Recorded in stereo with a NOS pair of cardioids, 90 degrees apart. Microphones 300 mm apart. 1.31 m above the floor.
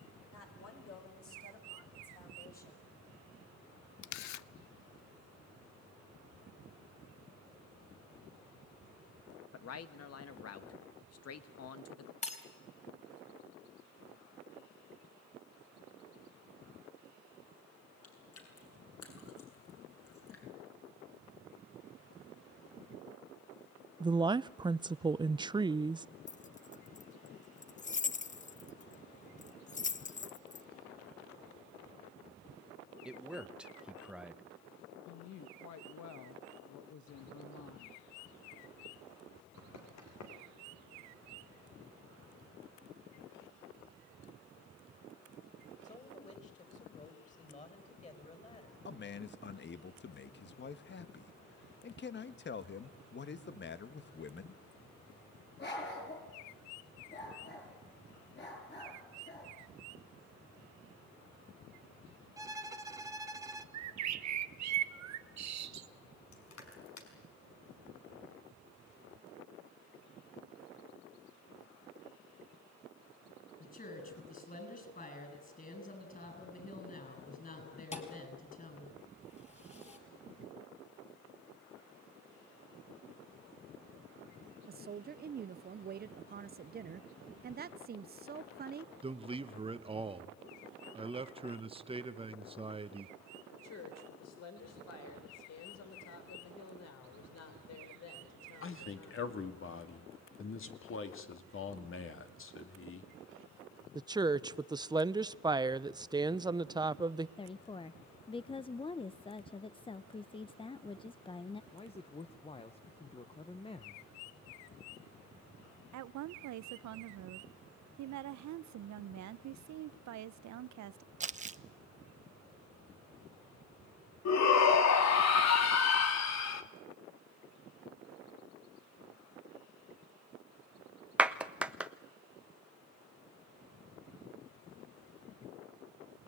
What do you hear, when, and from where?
0.3 s a woman speaking: 55° left, 6.5 m; by 2.9 s 25° left, 6 m
4.0 s a camera shutter: 70° left, 0.7 m
9.5 s a man speaking: 55° left, 1.8 m
12.2 s breaking glass: 25° left, 4 m
18.0 s chewing: 50° left, 8 m
24.0 s a woman speaking: 15° right, 0.5 m
26.3 s keys jangling: 25° left, 0.8 m
33.0 s a man speaking: 5° right, 1.5 m
35.1 s a woman speaking: 65° left, 1.4 m
39.4 s running footsteps: 70° left, 5.5 m
45.8 s a woman speaking: 25° left, 6 m
48.9 s a man speaking: 35° left, 1.4 m
55.6 s a dog barking: 35° left, 7 m
62.4 s a violin: 10° right, 1.6 m
63.7 s a bird: 65° right, 1.2 m
66.3 s crushing: 65° left, 5.5 m
73.6 s a woman speaking: 30° left, 8.5 m
77.9 s a thud: 20° left, 4 m
84.7 s a woman speaking: 35° right, 0.6 m
89.0 s a man speaking: 20° right, 1.1 m
93.5 s a woman speaking: 55° left, 4 m
98.6 s a man speaking: 45° left, 2.5 m
104.0 s a woman speaking: 15° right, 0.7 m
107.4 s a woman speaking: 15° left, 0.7 m
111.7 s a man speaking: 20° left, 1.1 m
115.9 s a woman speaking: 65° right, 0.9 m
121.2 s crumpling: 25° right, 1.0 m
124.2 s a shout: 60° left, 3 m
131.2 s a clap: 5° right, 1.3 m